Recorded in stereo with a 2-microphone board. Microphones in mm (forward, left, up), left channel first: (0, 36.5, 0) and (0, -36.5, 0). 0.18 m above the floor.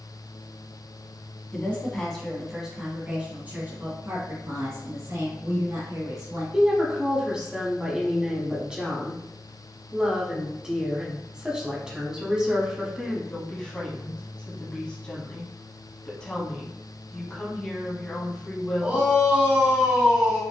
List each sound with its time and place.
1.5 s a woman speaking: 20° left (ahead or behind), 1.4 m; by 6.4 s 60° right (ahead or behind), 2.5 m
6.5 s a woman speaking: 10° right (ahead or behind), 1.1 m
13.3 s a woman speaking: 10° left (ahead or behind), 1.0 m
18.8 s a shout: 15° right (ahead or behind), 1.3 m